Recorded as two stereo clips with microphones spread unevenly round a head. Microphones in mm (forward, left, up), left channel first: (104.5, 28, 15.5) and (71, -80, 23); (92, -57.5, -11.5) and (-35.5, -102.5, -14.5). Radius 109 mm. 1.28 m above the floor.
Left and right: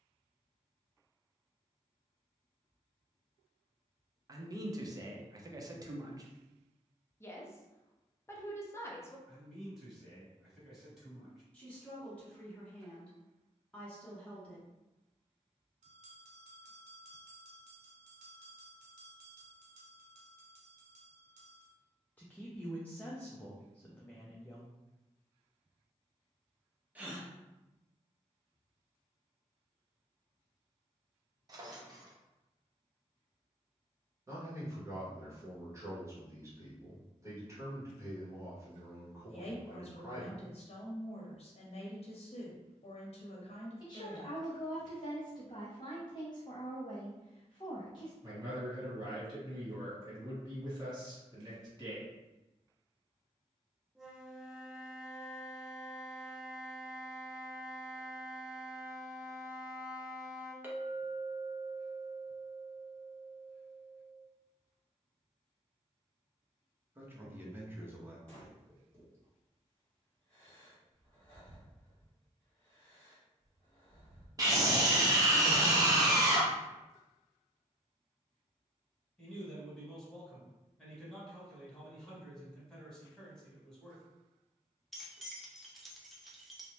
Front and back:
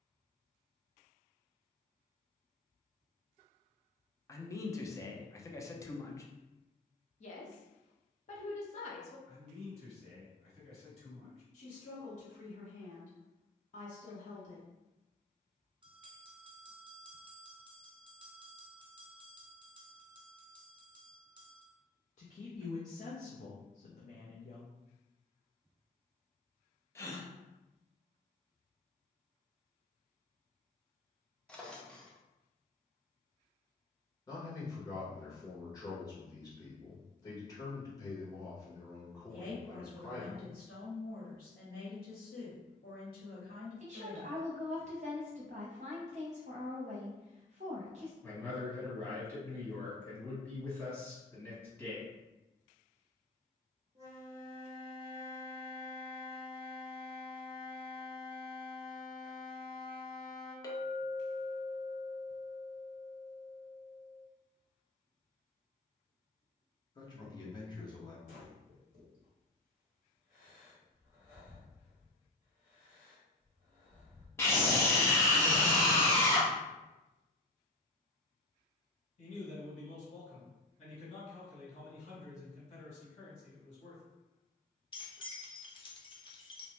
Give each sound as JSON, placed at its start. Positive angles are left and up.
{"t": 4.3, "sound": "a man speaking", "azimuth_deg": -50, "distance_m": 0.7}
{"t": 7.2, "sound": "a woman speaking", "azimuth_deg": 10, "distance_m": 0.8}
{"t": 9.3, "sound": "a man speaking", "azimuth_deg": -15, "distance_m": 1.7}
{"t": 11.5, "sound": "a woman speaking", "azimuth_deg": -5, "distance_m": 1.0}
{"t": 15.8, "sound": "a bell", "azimuth_deg": -105, "distance_m": 0.7}
{"t": 22.2, "sound": "a man speaking", "azimuth_deg": -5, "distance_m": 0.6}
{"t": 26.9, "sound": "a gasp", "azimuth_deg": -40, "distance_m": 0.6}
{"t": 31.5, "sound": "a drawer", "azimuth_deg": -60, "distance_m": 0.8}
{"t": 34.3, "sound": "a man speaking", "azimuth_deg": -45, "distance_m": 1.3}
{"t": 39.3, "sound": "a woman speaking", "azimuth_deg": 50, "distance_m": 0.8}
{"t": 43.8, "sound": "a woman speaking", "azimuth_deg": 140, "distance_m": 0.5}
{"t": 48.2, "sound": "a man speaking", "azimuth_deg": -45, "distance_m": 1.9}
{"t": 54.0, "sound": "a flute", "azimuth_deg": 165, "distance_m": 0.5}
{"t": 60.6, "sound": "a clink", "azimuth_deg": -40, "distance_m": 0.7}
{"t": 67.0, "sound": "a man speaking", "azimuth_deg": -35, "distance_m": 1.1}
{"t": 68.3, "sound": "breathing", "azimuth_deg": 0, "distance_m": 1.8}
{"t": 74.4, "sound": "a scream", "azimuth_deg": -50, "distance_m": 0.5}
{"t": 79.2, "sound": "a man speaking", "azimuth_deg": -10, "distance_m": 1.8}
{"t": 84.9, "sound": "keys jangling", "azimuth_deg": -20, "distance_m": 0.7}